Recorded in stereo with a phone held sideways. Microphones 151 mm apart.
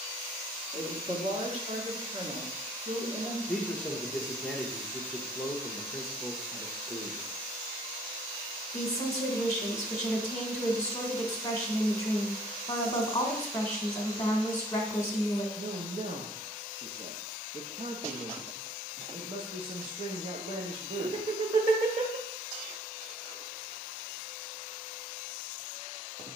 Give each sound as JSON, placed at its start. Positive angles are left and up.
{"t": 0.7, "sound": "a woman speaking", "side_deg": -40, "distance_m": 1.7}
{"t": 3.5, "sound": "a man speaking", "side_deg": 5, "distance_m": 0.8}
{"t": 8.7, "sound": "a woman speaking", "side_deg": 20, "distance_m": 1.1}
{"t": 15.6, "sound": "a man speaking", "side_deg": -40, "distance_m": 0.8}
{"t": 21.0, "sound": "laughter", "side_deg": -55, "distance_m": 1.2}